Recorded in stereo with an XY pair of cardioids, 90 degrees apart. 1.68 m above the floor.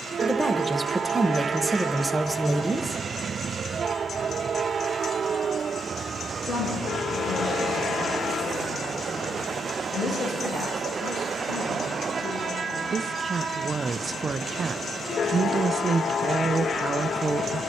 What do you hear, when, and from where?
0.2 s a woman speaking: 15° right, 1.4 m
6.4 s a woman speaking: 65° left, 8.5 m
12.9 s a woman speaking: 40° right, 0.7 m